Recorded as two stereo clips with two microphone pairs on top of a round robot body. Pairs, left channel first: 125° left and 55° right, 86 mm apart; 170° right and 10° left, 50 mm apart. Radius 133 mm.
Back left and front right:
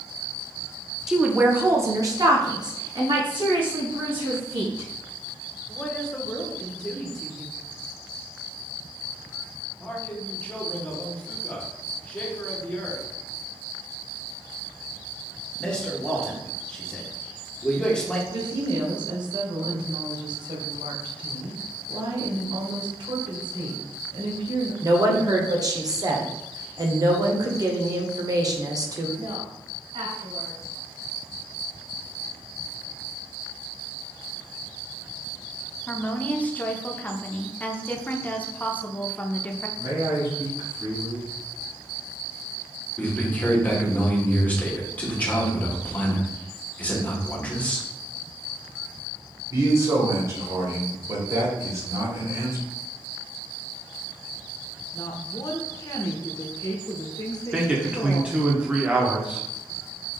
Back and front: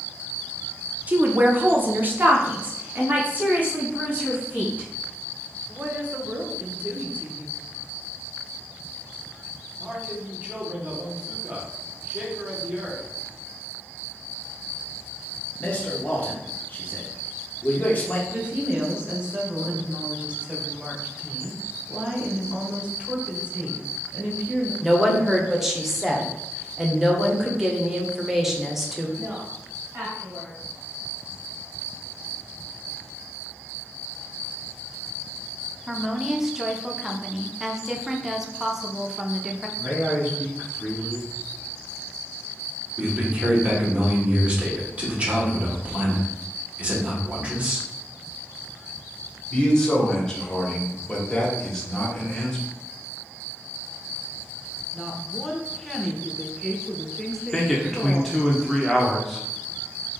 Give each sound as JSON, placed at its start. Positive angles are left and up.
{"t": 1.1, "sound": "a woman speaking", "azimuth_deg": 20, "distance_m": 0.9}
{"t": 5.7, "sound": "a woman speaking", "azimuth_deg": 45, "distance_m": 1.3}
{"t": 9.8, "sound": "a man speaking", "azimuth_deg": 55, "distance_m": 1.7}
{"t": 15.6, "sound": "a man speaking", "azimuth_deg": -165, "distance_m": 1.2}
{"t": 18.3, "sound": "a woman speaking", "azimuth_deg": -55, "distance_m": 1.8}
{"t": 24.8, "sound": "a woman speaking", "azimuth_deg": -75, "distance_m": 1.3}
{"t": 29.2, "sound": "a woman speaking", "azimuth_deg": -40, "distance_m": 1.9}
{"t": 35.9, "sound": "a woman speaking", "azimuth_deg": 80, "distance_m": 0.9}
{"t": 39.8, "sound": "a man speaking", "azimuth_deg": -20, "distance_m": 2.5}
{"t": 43.0, "sound": "a man speaking", "azimuth_deg": 55, "distance_m": 1.8}
{"t": 49.5, "sound": "a man speaking", "azimuth_deg": -95, "distance_m": 2.0}
{"t": 54.9, "sound": "a woman speaking", "azimuth_deg": 105, "distance_m": 1.2}
{"t": 57.5, "sound": "a man speaking", "azimuth_deg": -90, "distance_m": 1.1}